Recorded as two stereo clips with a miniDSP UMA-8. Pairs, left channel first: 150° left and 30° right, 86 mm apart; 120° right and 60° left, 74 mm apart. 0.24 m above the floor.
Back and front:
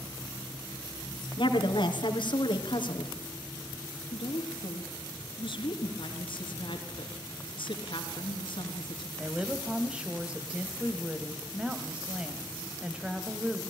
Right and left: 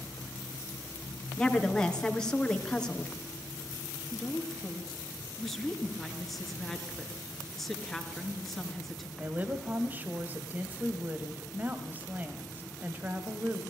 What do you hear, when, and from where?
1.4 s a woman speaking: 160° left, 3 m
4.1 s a woman speaking: 155° left, 3.5 m
9.2 s a woman speaking: 35° left, 1.5 m